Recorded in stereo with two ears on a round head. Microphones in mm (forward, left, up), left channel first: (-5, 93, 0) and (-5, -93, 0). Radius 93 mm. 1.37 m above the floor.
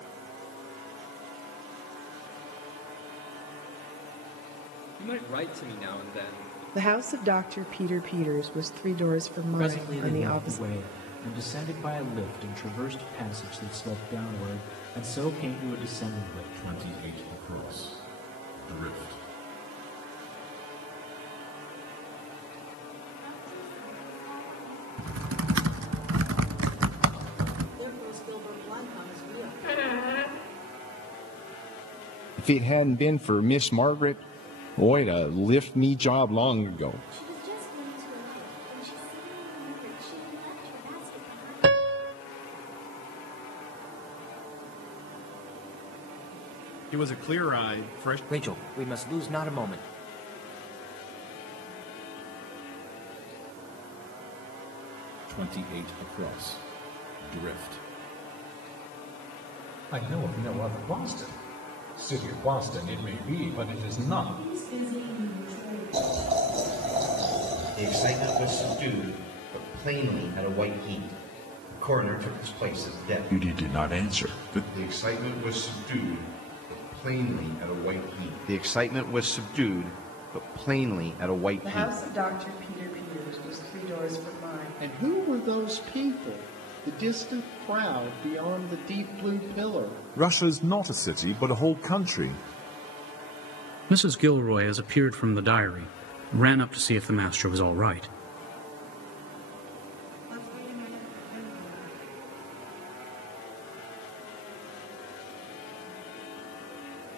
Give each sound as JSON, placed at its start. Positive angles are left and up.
{"t": 5.0, "sound": "a man speaking", "side_deg": 40, "distance_m": 2.5}
{"t": 6.8, "sound": "a woman speaking", "side_deg": -35, "distance_m": 1.0}
{"t": 9.6, "sound": "a man speaking", "side_deg": 5, "distance_m": 3.0}
{"t": 16.6, "sound": "a man speaking", "side_deg": -75, "distance_m": 8.5}
{"t": 23.2, "sound": "a woman speaking", "side_deg": -85, "distance_m": 9.5}
{"t": 25.0, "sound": "typing on a keyboard", "side_deg": -65, "distance_m": 1.1}
{"t": 27.8, "sound": "a woman speaking", "side_deg": -20, "distance_m": 6.0}
{"t": 29.6, "sound": "a squeak", "side_deg": 50, "distance_m": 3.5}
{"t": 32.4, "sound": "a man speaking", "side_deg": 30, "distance_m": 0.5}
{"t": 37.1, "sound": "a woman speaking", "side_deg": -50, "distance_m": 5.5}
{"t": 41.6, "sound": "a piano", "side_deg": -55, "distance_m": 0.8}
{"t": 46.9, "sound": "a man speaking", "side_deg": 65, "distance_m": 0.9}
{"t": 48.3, "sound": "a man speaking", "side_deg": 0, "distance_m": 1.1}
{"t": 55.3, "sound": "a man speaking", "side_deg": -40, "distance_m": 1.8}
{"t": 59.9, "sound": "a man speaking", "side_deg": -5, "distance_m": 5.0}
{"t": 64.4, "sound": "a woman speaking", "side_deg": -25, "distance_m": 10.0}
{"t": 65.9, "sound": "boiling", "side_deg": -30, "distance_m": 5.0}
{"t": 67.8, "sound": "a man speaking", "side_deg": -40, "distance_m": 6.0}
{"t": 73.3, "sound": "a man speaking", "side_deg": 0, "distance_m": 2.0}
{"t": 74.7, "sound": "a man speaking", "side_deg": -55, "distance_m": 6.0}
{"t": 78.5, "sound": "a man speaking", "side_deg": -5, "distance_m": 1.0}
{"t": 81.6, "sound": "a woman speaking", "side_deg": -5, "distance_m": 7.5}
{"t": 84.8, "sound": "a woman speaking", "side_deg": -35, "distance_m": 2.5}
{"t": 90.2, "sound": "a man speaking", "side_deg": 15, "distance_m": 0.7}
{"t": 93.9, "sound": "a man speaking", "side_deg": -55, "distance_m": 0.5}
{"t": 100.3, "sound": "a woman speaking", "side_deg": -80, "distance_m": 8.0}